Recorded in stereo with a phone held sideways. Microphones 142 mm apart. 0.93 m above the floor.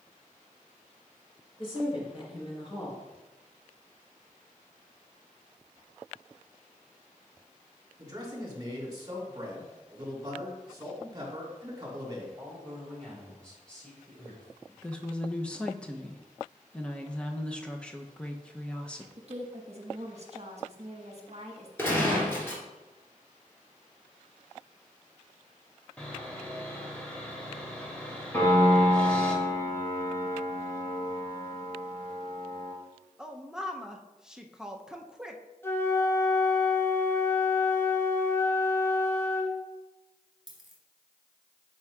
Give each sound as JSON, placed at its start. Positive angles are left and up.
{"t": 1.6, "sound": "a woman speaking", "side_deg": 40, "distance_m": 3.0}
{"t": 8.0, "sound": "a man speaking", "side_deg": -25, "distance_m": 2.0}
{"t": 12.4, "sound": "a man speaking", "side_deg": 5, "distance_m": 3.0}
{"t": 14.8, "sound": "a woman speaking", "side_deg": 10, "distance_m": 0.6}
{"t": 19.2, "sound": "a woman speaking", "side_deg": -45, "distance_m": 1.2}
{"t": 21.8, "sound": "a gunshot", "side_deg": 15, "distance_m": 2.5}
{"t": 26.0, "sound": "sawing", "side_deg": 10, "distance_m": 1.3}
{"t": 28.3, "sound": "a piano", "side_deg": 20, "distance_m": 1.8}
{"t": 33.2, "sound": "a woman speaking", "side_deg": -5, "distance_m": 0.5}
{"t": 35.6, "sound": "a flute", "side_deg": 15, "distance_m": 0.7}
{"t": 40.5, "sound": "a dropped coin", "side_deg": 0, "distance_m": 1.9}